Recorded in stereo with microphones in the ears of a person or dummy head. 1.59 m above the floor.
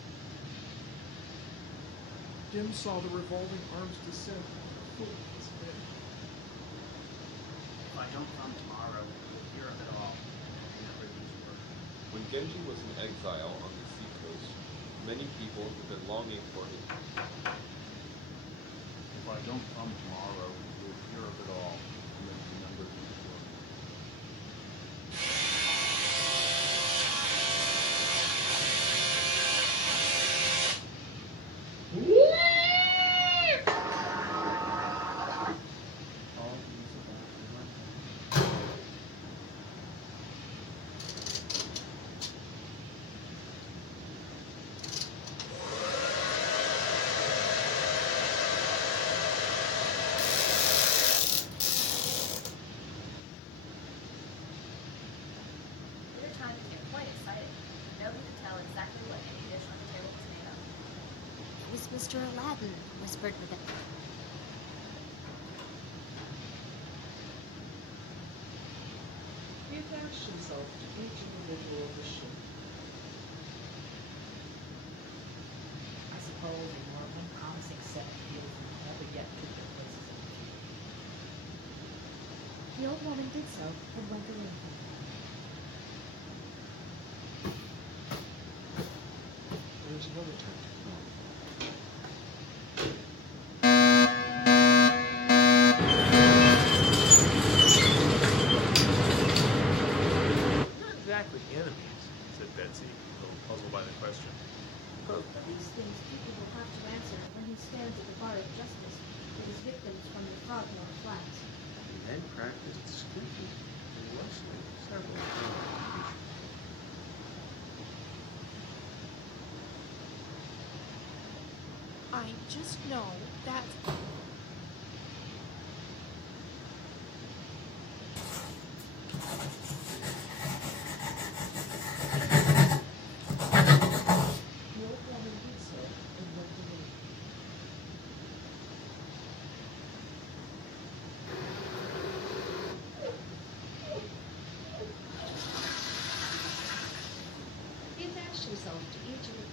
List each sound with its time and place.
2.5 s a woman speaking: 25° left (ahead or behind), 0.5 m; by 5.9 s 60° left (ahead or behind), 2.0 m
7.8 s a man speaking: 80° left, 2.5 m
12.1 s a man speaking: 30° right (ahead or behind), 1.4 m
16.9 s knocking: 80° left, 1.7 m
19.1 s a man speaking: 35° left (ahead or behind), 0.9 m
25.1 s hammering: 35° right (ahead or behind), 1.6 m
31.9 s a scream: 40° right (ahead or behind), 3.5 m
33.7 s a sliding door: 15° right (ahead or behind), 0.6 m
36.4 s a man speaking: 55° right (ahead or behind), 2.5 m
38.3 s a door slam: 60° left (ahead or behind), 4 m
41.0 s tape being pulled: 60° left (ahead or behind), 5.5 m
45.4 s a hair dryer: 80° left, 4 m
50.2 s crushing: 30° left (ahead or behind), 2 m
56.1 s a woman speaking: 80° left, 4 m
61.6 s a woman speaking: 65° left (ahead or behind), 0.7 m
63.7 s a sliding door: 85° left, 4.5 m
69.7 s a woman speaking: 55° right (ahead or behind), 2.5 m
76.1 s a man speaking: 45° right (ahead or behind), 1.4 m
82.8 s a woman speaking: 45° right (ahead or behind), 0.7 m
87.4 s footsteps: 55° left (ahead or behind), 4 m; by 89.6 s 60° left (ahead or behind), 5 m
89.8 s a man speaking: 25° right (ahead or behind), 1.8 m
91.5 s a door slam: 70° right (ahead or behind), 2.5 m
93.6 s a fire alarm: 45° left (ahead or behind), 1.2 m
95.8 s a squeak: 5° right (ahead or behind), 0.6 m
100.8 s a man speaking: 65° left (ahead or behind), 0.8 m
105.3 s a woman speaking: 85° left, 2.5 m
111.9 s a man speaking: 75° left (ahead or behind), 1.6 m
115.2 s an explosion: 65° left (ahead or behind), 3 m
122.1 s a woman speaking: 35° left (ahead or behind), 0.9 m
123.8 s a door slam: 30° right (ahead or behind), 1.0 m
128.2 s writing: 15° left (ahead or behind), 1.9 m
134.7 s a woman speaking: 65° right (ahead or behind), 2.0 m
141.3 s boiling: 55° left (ahead or behind), 2.5 m
142.8 s a squeak: 35° right (ahead or behind), 3 m
145.1 s a toilet flushing: 70° left (ahead or behind), 3 m
148.0 s a woman speaking: 5° left (ahead or behind), 1.9 m